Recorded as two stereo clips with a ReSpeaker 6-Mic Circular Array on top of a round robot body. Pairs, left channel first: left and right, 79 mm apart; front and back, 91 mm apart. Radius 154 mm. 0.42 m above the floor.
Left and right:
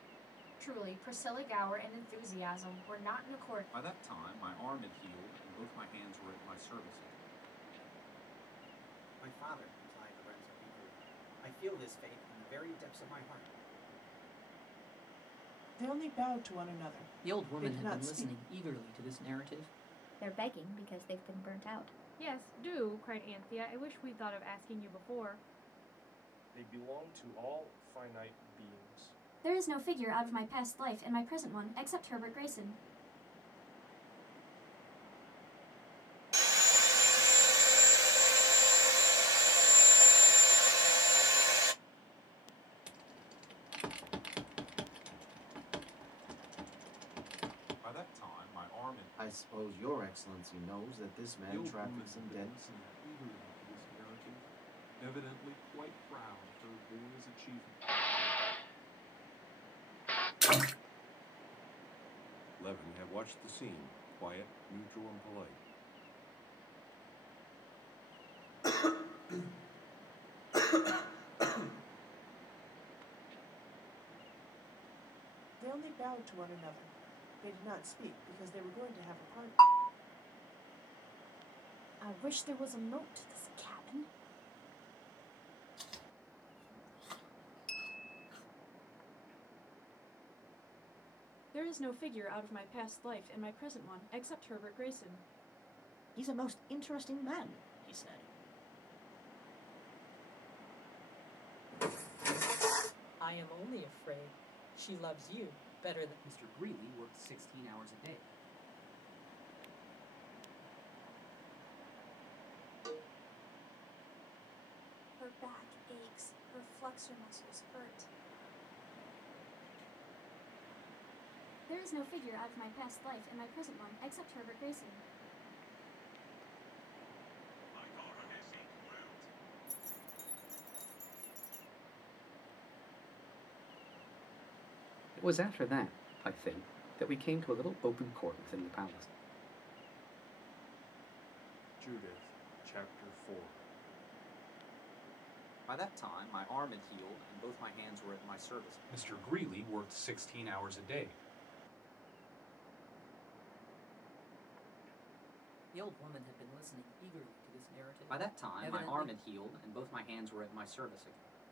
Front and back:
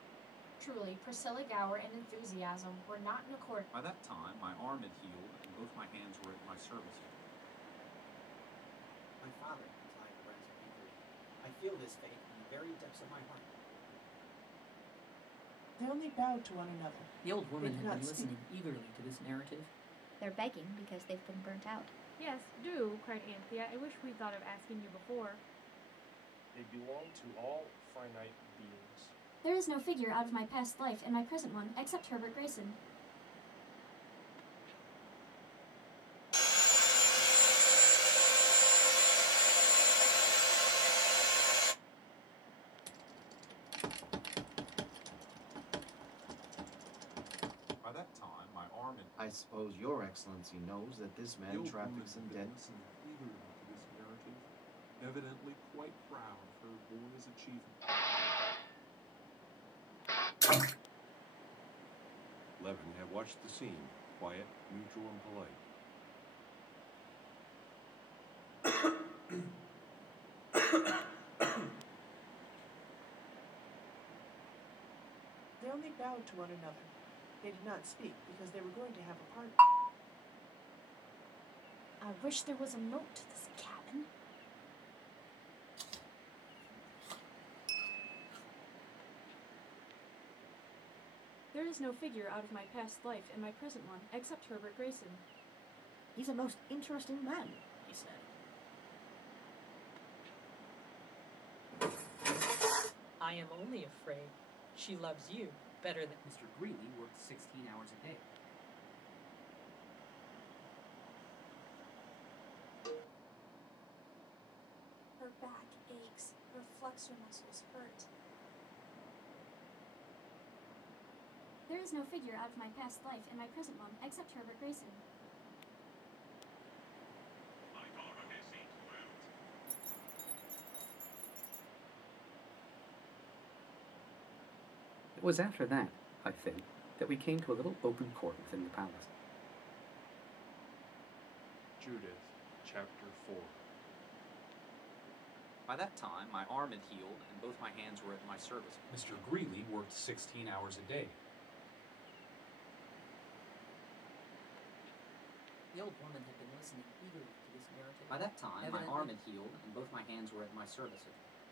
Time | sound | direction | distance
0.6 | a woman speaking | 40° left | 1.9 m
3.7 | a man speaking | 130° left | 1.5 m
9.2 | a man speaking | 25° left | 1.6 m
15.8 | a woman speaking | 10° left | 1.8 m
17.2 | a man speaking | 30° right | 1.0 m
20.2 | a woman speaking | 100° left | 0.9 m
22.2 | a woman speaking | 45° left | 0.8 m
26.5 | a man speaking | 120° right | 1.4 m
29.4 | a woman speaking | 30° right | 1.3 m
36.3 | sawing | 40° right | 1.0 m
42.9 | a rattle | 160° right | 0.8 m
47.8 | a man speaking | 40° left | 2.0 m
49.2 | a man speaking | 110° right | 1.6 m
51.5 | a man speaking | 150° left | 1.6 m
57.8 | dishes clattering | 35° left | 0.7 m
60.4 | a splash | 5° right | 0.9 m
62.6 | a man speaking | 120° left | 0.9 m
68.6 | a cough | 65° left | 1.2 m
75.6 | a woman speaking | 115° right | 1.1 m
79.6 | a bell | 115° left | 0.7 m
82.0 | a woman speaking | 80° right | 1.0 m
85.8 | chewing | straight behind | 0.5 m
87.7 | a clink | 170° left | 0.7 m
91.5 | a woman speaking | 45° left | 1.2 m
96.2 | a man speaking | 25° left | 1.2 m
101.7 | crushing | 60° left | 1.4 m
103.2 | a woman speaking | 100° left | 1.0 m
106.2 | a man speaking | 55° right | 1.2 m
112.8 | a cowbell | 45° right | 1.0 m
115.2 | a woman speaking | 35° left | 1.8 m
121.7 | a woman speaking | 50° left | 1.7 m
127.7 | whispering | 70° left | 0.9 m
129.7 | keys jangling | 175° right | 0.8 m
135.2 | a man speaking | 145° left | 0.9 m
141.8 | a man speaking | 105° left | 1.0 m
145.7 | a man speaking | 100° left | 0.9 m
148.9 | a man speaking | 15° right | 1.6 m
155.7 | a man speaking | 30° right | 1.2 m
158.1 | a man speaking | 10° right | 1.0 m